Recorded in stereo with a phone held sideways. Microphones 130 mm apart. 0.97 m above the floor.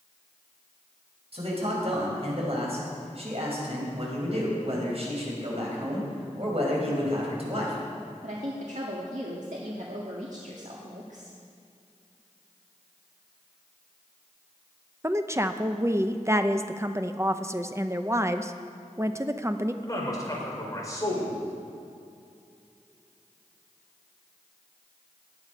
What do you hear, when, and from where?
1.3 s a man speaking: 50° right (ahead or behind), 4.5 m
8.2 s a woman speaking: 70° right (ahead or behind), 1.6 m
15.0 s a woman speaking: 20° right (ahead or behind), 0.6 m
19.8 s a man speaking: 25° left (ahead or behind), 4 m